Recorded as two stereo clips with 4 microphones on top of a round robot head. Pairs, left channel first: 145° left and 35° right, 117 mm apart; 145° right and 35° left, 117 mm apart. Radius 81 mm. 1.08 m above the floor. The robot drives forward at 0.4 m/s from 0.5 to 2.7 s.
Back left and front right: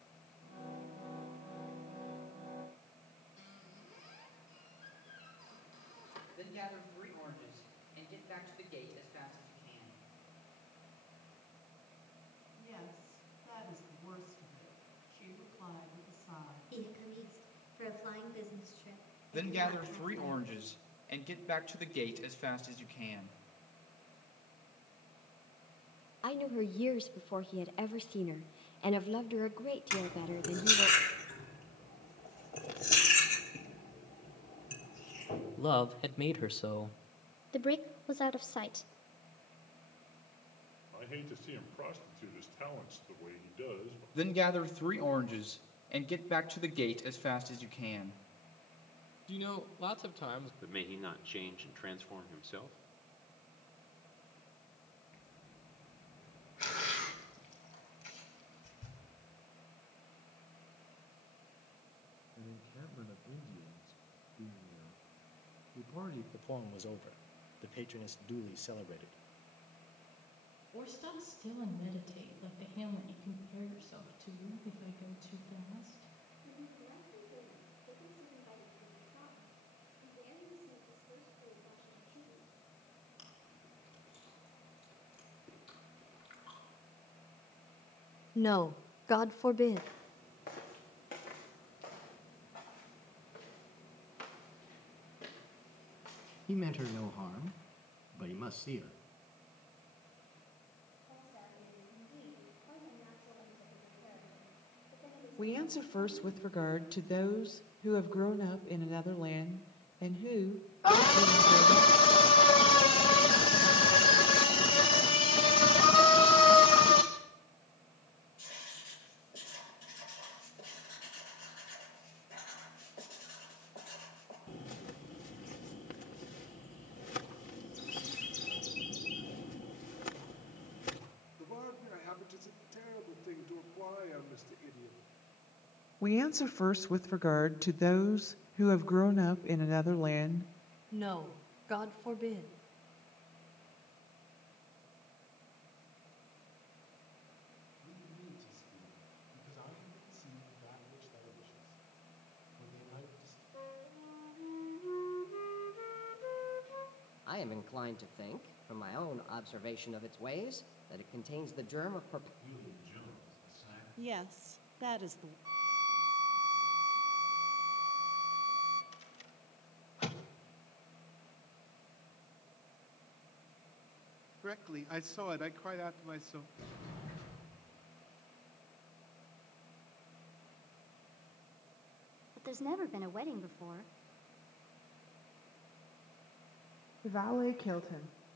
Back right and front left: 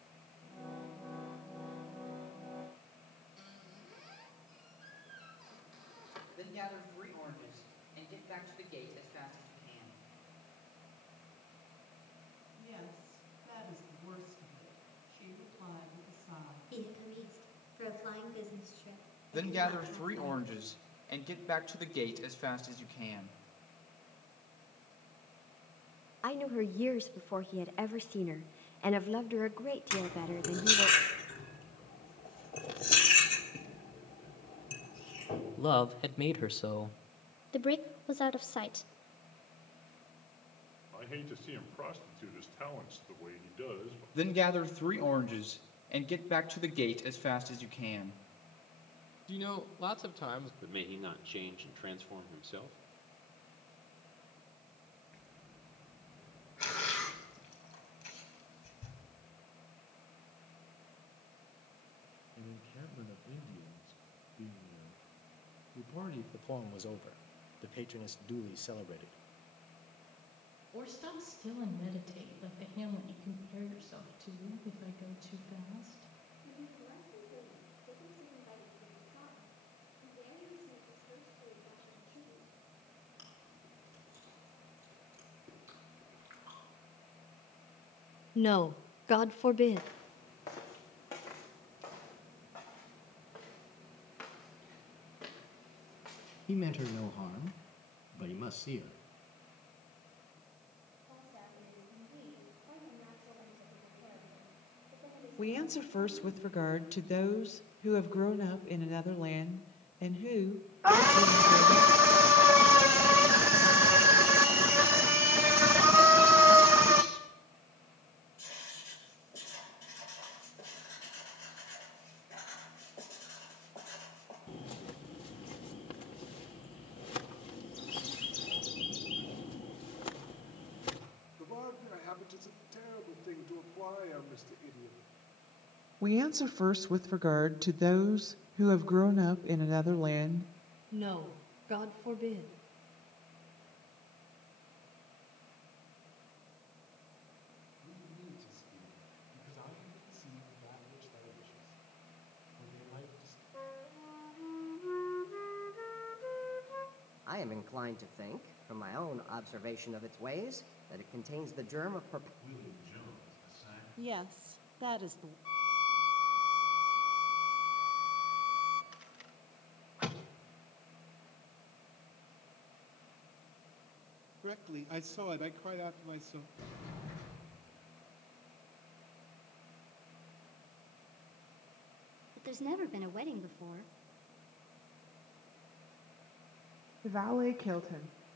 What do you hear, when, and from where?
3.4 s a squeak: 120° left, 4 m
6.4 s a man speaking: 150° left, 5 m
12.6 s a woman speaking: 85° left, 8 m
16.7 s a woman speaking: straight behind, 5.5 m
19.3 s a man speaking: 155° left, 1.6 m
26.2 s a woman speaking: 150° left, 0.9 m
29.9 s cutlery clinking: 165° left, 3.5 m
35.6 s a man speaking: straight behind, 0.9 m
37.5 s a woman speaking: 175° right, 0.9 m
40.9 s a man speaking: 130° left, 2.5 m
44.1 s a man speaking: 175° right, 1.0 m
49.3 s a man speaking: 170° left, 1.1 m
50.6 s a man speaking: 70° left, 1.4 m
55.1 s breathing: 130° left, 3 m
56.6 s a splash: 175° left, 6 m
62.4 s a man speaking: 150° right, 1.7 m
66.3 s a man speaking: 175° left, 1.0 m
70.7 s a woman speaking: 120° left, 4 m
76.4 s a woman speaking: straight behind, 5 m
83.2 s chewing: 100° left, 8.5 m
88.3 s a woman speaking: 150° right, 0.6 m
89.8 s footsteps: 155° left, 5 m; by 97.5 s 120° left, 8 m
96.5 s a man speaking: 140° right, 1.4 m
101.1 s a woman speaking: 105° left, 5.5 m
105.4 s a woman speaking: 165° right, 1.4 m
110.8 s a scream: 105° left, 1.1 m
118.4 s writing: 145° left, 6 m
124.5 s a bird: 165° left, 1.6 m
131.4 s a man speaking: 165° left, 2.5 m
136.0 s a woman speaking: 85° left, 0.7 m
140.9 s a woman speaking: 55° left, 1.6 m
147.8 s a man speaking: 175° left, 4.5 m
153.5 s a flute: 130° left, 1.2 m
157.3 s a man speaking: 100° left, 0.7 m
162.4 s a man speaking: 160° left, 9 m
164.0 s a woman speaking: 10° right, 0.6 m
165.4 s a violin: 95° right, 0.9 m
168.9 s a rattle: 110° left, 1.9 m
174.4 s a man speaking: 50° left, 0.9 m
176.6 s a sliding door: 150° left, 9.5 m
182.4 s a woman speaking: 35° left, 0.8 m
187.0 s a woman speaking: 95° left, 1.3 m